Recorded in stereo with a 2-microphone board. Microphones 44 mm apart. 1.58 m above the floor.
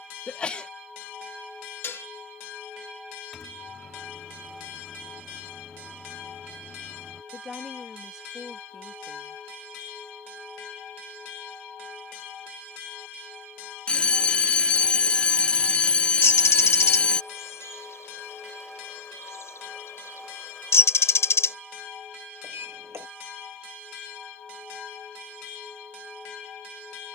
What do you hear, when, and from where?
0.3 s a sneeze: 25° left (ahead or behind)
1.8 s dishes clattering: 65° left (ahead or behind)
3.3 s a microwave: centre (ahead or behind)
7.3 s a woman speaking: 10° right (ahead or behind)
13.9 s a bell: 25° left (ahead or behind)
16.2 s a bird: 85° left
22.4 s a sliding door: 75° right (ahead or behind)